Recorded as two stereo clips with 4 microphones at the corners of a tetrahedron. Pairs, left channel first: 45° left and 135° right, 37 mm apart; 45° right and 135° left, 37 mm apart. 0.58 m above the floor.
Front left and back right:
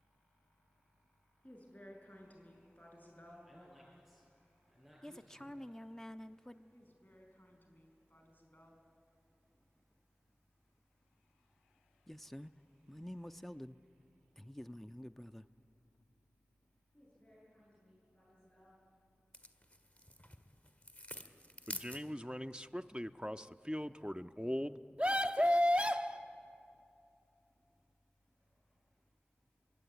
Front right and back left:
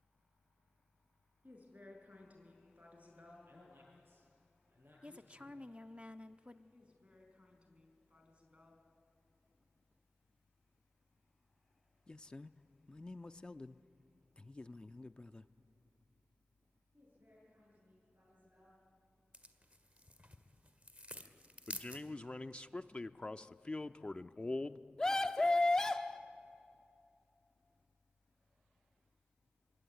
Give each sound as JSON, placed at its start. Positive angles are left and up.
{"t": 1.4, "sound": "a woman speaking", "azimuth_deg": 95, "distance_m": 6.5}
{"t": 3.5, "sound": "a man speaking", "azimuth_deg": 140, "distance_m": 9.5}
{"t": 5.0, "sound": "a woman speaking", "azimuth_deg": 115, "distance_m": 0.7}
{"t": 6.7, "sound": "a woman speaking", "azimuth_deg": 75, "distance_m": 5.0}
{"t": 12.1, "sound": "a man speaking", "azimuth_deg": -30, "distance_m": 0.6}
{"t": 16.9, "sound": "a woman speaking", "azimuth_deg": 100, "distance_m": 9.5}
{"t": 19.3, "sound": "tearing paper", "azimuth_deg": 90, "distance_m": 1.7}
{"t": 21.7, "sound": "a man speaking", "azimuth_deg": -85, "distance_m": 0.7}
{"t": 25.0, "sound": "a scream", "azimuth_deg": -105, "distance_m": 1.1}